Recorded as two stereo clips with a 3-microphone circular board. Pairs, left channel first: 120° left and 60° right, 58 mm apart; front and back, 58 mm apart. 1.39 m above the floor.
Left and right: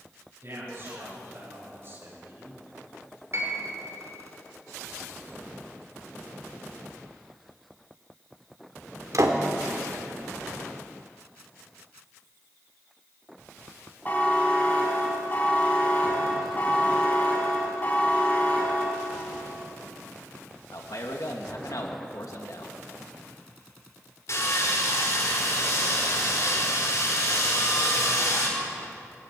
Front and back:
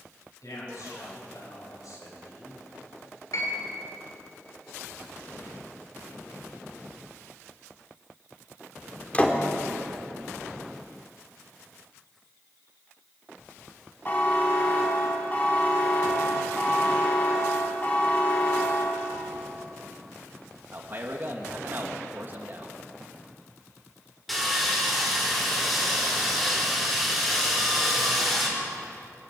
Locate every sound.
0.4 s a man speaking: 15° right, 9 m; by 2.6 s 10° right, 7.5 m
3.3 s a piano: 25° right, 6 m
9.1 s a door slam: 65° right, 2.5 m
14.1 s a buzzer: 60° left, 5.5 m
20.7 s a man speaking: 130° left, 2.5 m
24.3 s sawing: 90° left, 5 m